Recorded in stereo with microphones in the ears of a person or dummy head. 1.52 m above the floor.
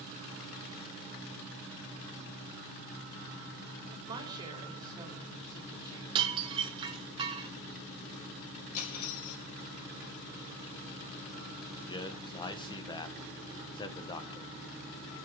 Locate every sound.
3.9 s a woman speaking: 20° right (ahead or behind), 5 m
6.2 s dishes clattering: 25° right (ahead or behind), 0.9 m
8.7 s cutlery clinking: 50° left (ahead or behind), 4.5 m
11.9 s a man speaking: 25° left (ahead or behind), 1.3 m